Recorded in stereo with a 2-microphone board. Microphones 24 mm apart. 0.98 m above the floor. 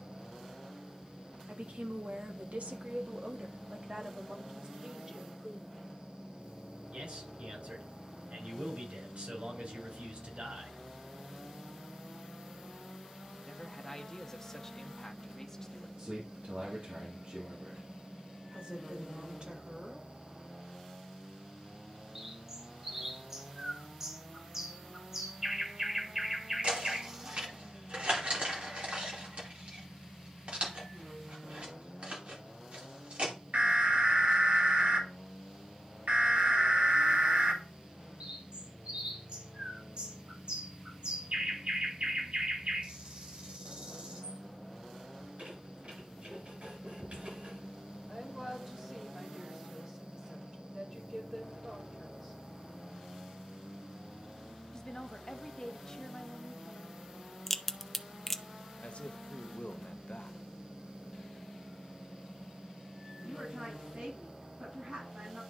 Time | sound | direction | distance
1.5 | a woman speaking | 70° right (ahead or behind) | 1.3 m
6.9 | a man speaking | 65° right (ahead or behind) | 4 m
13.5 | a man speaking | 15° left (ahead or behind) | 1.1 m
16.0 | a man speaking | 75° right (ahead or behind) | 2 m
18.5 | a woman speaking | 55° right (ahead or behind) | 2.5 m
22.1 | a bird | 20° right (ahead or behind) | 1.3 m
26.6 | knocking | 55° right (ahead or behind) | 2.5 m
33.5 | an alarm | 75° right (ahead or behind) | 2.0 m
38.2 | a bird | 55° right (ahead or behind) | 2 m
45.2 | a squeak | 80° right | 7.5 m
48.1 | a woman speaking | 35° right (ahead or behind) | 2.5 m
54.7 | a woman speaking | 25° left (ahead or behind) | 1.0 m
57.5 | a crack | 5° left (ahead or behind) | 0.6 m
58.8 | a man speaking | 60° left (ahead or behind) | 1.0 m
63.2 | a woman speaking | 65° right (ahead or behind) | 7 m